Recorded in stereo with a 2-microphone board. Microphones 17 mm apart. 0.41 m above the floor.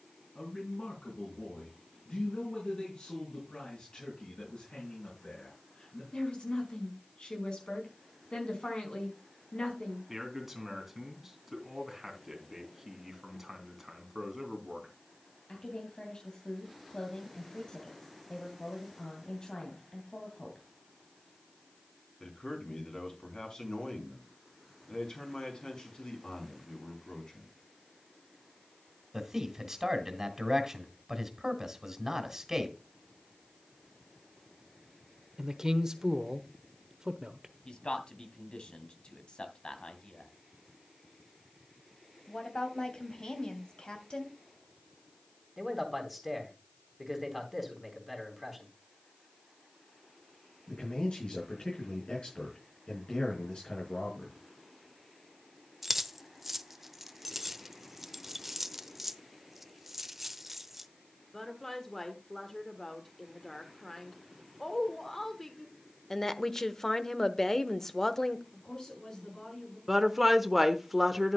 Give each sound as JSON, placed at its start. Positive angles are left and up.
{"t": 0.3, "sound": "a man speaking", "side_deg": 65, "distance_m": 5.0}
{"t": 6.1, "sound": "a woman speaking", "side_deg": 70, "distance_m": 4.5}
{"t": 10.1, "sound": "a man speaking", "side_deg": -15, "distance_m": 3.0}
{"t": 15.5, "sound": "a woman speaking", "side_deg": 45, "distance_m": 2.5}
{"t": 22.2, "sound": "a man speaking", "side_deg": 50, "distance_m": 4.5}
{"t": 29.1, "sound": "a man speaking", "side_deg": -20, "distance_m": 2.5}
{"t": 35.4, "sound": "a man speaking", "side_deg": -40, "distance_m": 1.2}
{"t": 37.6, "sound": "a man speaking", "side_deg": 65, "distance_m": 2.5}
{"t": 42.3, "sound": "a woman speaking", "side_deg": 55, "distance_m": 3.0}
{"t": 45.6, "sound": "a man speaking", "side_deg": 5, "distance_m": 4.0}
{"t": 50.7, "sound": "a man speaking", "side_deg": 75, "distance_m": 5.0}
{"t": 55.8, "sound": "keys jangling", "side_deg": -15, "distance_m": 0.7}
{"t": 61.3, "sound": "a woman speaking", "side_deg": 15, "distance_m": 1.4}
{"t": 66.1, "sound": "a woman speaking", "side_deg": 25, "distance_m": 0.9}
{"t": 68.5, "sound": "a woman speaking", "side_deg": 40, "distance_m": 6.0}
{"t": 69.9, "sound": "a woman speaking", "side_deg": -10, "distance_m": 0.9}